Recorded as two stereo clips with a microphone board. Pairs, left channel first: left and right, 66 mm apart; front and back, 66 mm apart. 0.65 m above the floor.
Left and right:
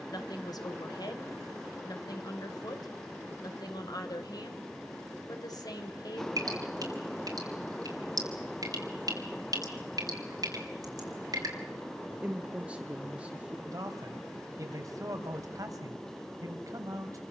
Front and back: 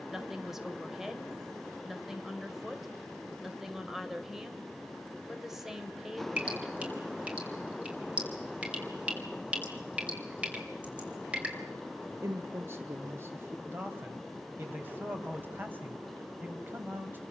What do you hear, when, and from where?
0.1 s a woman speaking: 95° left, 2.5 m
6.4 s dripping: 110° right, 4 m
12.2 s a woman speaking: 150° right, 1.0 m
13.7 s a man speaking: 120° right, 4 m